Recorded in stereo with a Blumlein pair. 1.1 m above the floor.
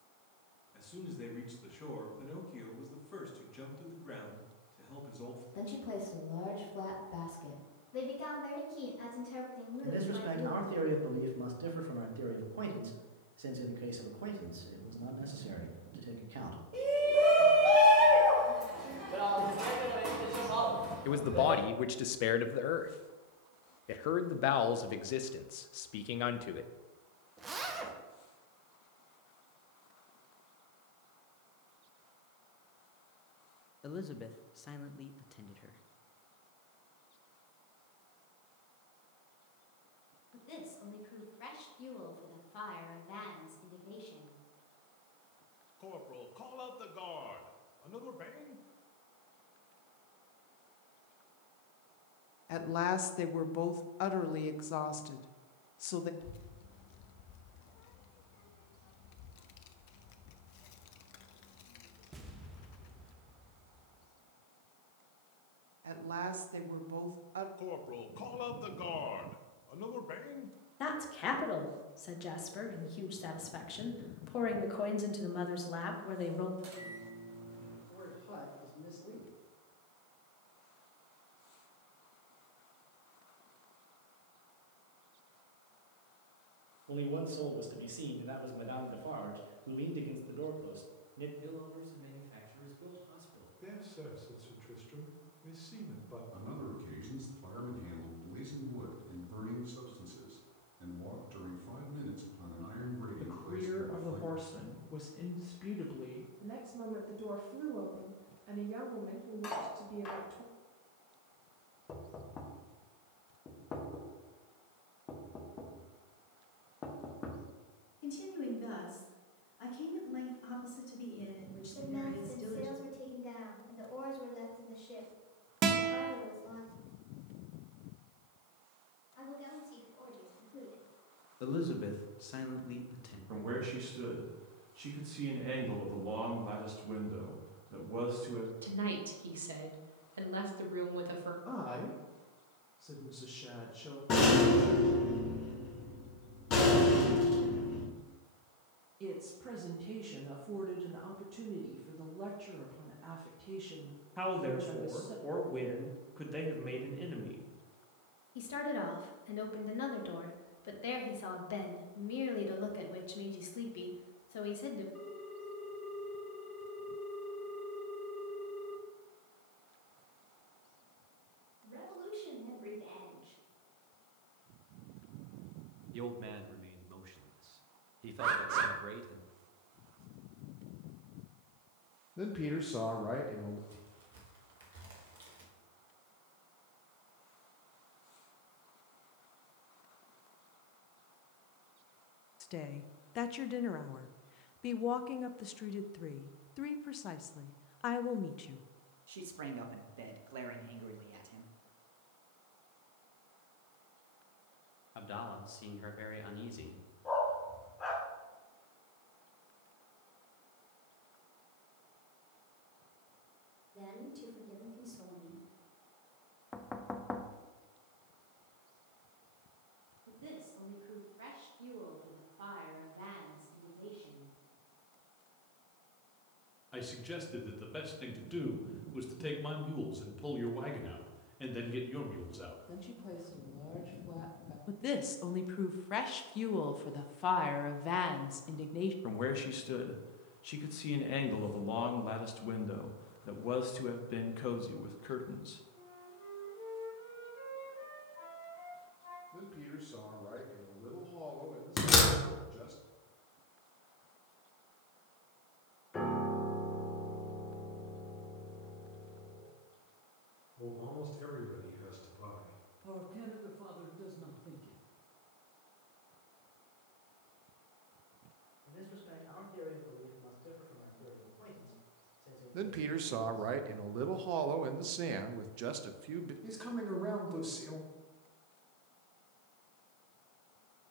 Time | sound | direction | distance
0.7 | a man speaking | 25° left | 2.5 m
5.5 | a woman speaking | 55° left | 1.6 m
7.9 | a woman speaking | 55° left | 1.7 m
9.8 | a man speaking | 65° right | 1.2 m
16.7 | a shout | 45° right | 2.0 m
21.1 | a man speaking | 50° left | 0.5 m
27.4 | a zipper | 20° right | 0.9 m
33.8 | a man speaking | 25° left | 0.6 m
40.3 | a woman speaking | 45° left | 1.7 m
45.8 | a man speaking | 35° left | 1.0 m
52.5 | a woman speaking | 50° left | 0.6 m
56.2 | a child speaking | 50° left | 0.6 m
62.1 | an explosion | 15° right | 0.8 m
65.8 | a woman speaking | 70° right | 0.6 m
67.6 | a man speaking | 50° left | 0.7 m
70.8 | a woman speaking | 40° left | 1.2 m
76.6 | a microwave | 50° right | 2 m
77.9 | a man speaking | 55° left | 2.5 m
86.9 | a man speaking | 65° right | 1.3 m
91.4 | a man speaking | 65° right | 1.6 m
93.6 | a man speaking | 5° right | 2.5 m
96.3 | a man speaking | 55° right | 3 m
103.2 | a woman speaking | 25° left | 1.0 m
106.4 | a woman speaking | 45° right | 1.3 m
109.4 | cutlery clinking | 35° left | 2.5 m
111.9 | knocking | 25° left | 1.2 m
118.0 | a woman speaking | 55° left | 3 m
121.8 | a woman speaking | 35° left | 3 m
125.6 | a guitar | 30° right | 0.8 m
129.2 | a woman speaking | 50° left | 3 m
131.4 | a man speaking | 50° left | 1.1 m
133.3 | a man speaking | 45° right | 1.6 m
138.6 | a woman speaking | 70° right | 1.2 m
141.4 | a woman speaking | 20° left | 1.7 m
144.1 | a rattle | 35° left | 2.0 m
149.0 | a woman speaking | 30° right | 1.1 m
154.2 | a man speaking | straight ahead | 1.8 m
158.3 | a woman speaking | 55° left | 1.2 m
164.9 | a ringtone | 20° left | 1.0 m
171.6 | a woman speaking | 40° right | 3 m
175.9 | a man speaking | 45° right | 0.8 m
178.2 | a bird | 45° right | 0.8 m
182.2 | a man speaking | 15° left | 0.8 m
183.7 | a crack | 65° right | 1.5 m
192.4 | a woman speaking | 35° left | 0.5 m
199.1 | a man speaking | 60° right | 0.9 m
204.9 | a man speaking | 55° left | 0.9 m
207.1 | a dog barking | 20° left | 1.4 m
213.7 | a woman speaking | 10° right | 3 m
216.5 | knocking | 10° left | 0.6 m
220.1 | a woman speaking | 70° right | 1.1 m
226.7 | a man speaking | 10° left | 1.6 m
232.7 | a woman speaking | 35° left | 1.7 m
234.7 | a woman speaking | 35° left | 0.7 m
239.0 | a man speaking | 45° left | 0.9 m
245.7 | a flute | 65° left | 2.5 m
249.3 | a man speaking | 20° left | 1.6 m
251.8 | a door slam | 25° left | 1.6 m
255.9 | a piano | 20° left | 1.7 m
260.6 | a man speaking | 65° left | 3 m
262.8 | a man speaking | 35° right | 1.2 m
268.6 | a man speaking | 50° left | 3.5 m
272.5 | a man speaking | 45° right | 0.7 m
276.4 | a woman speaking | 15° right | 2 m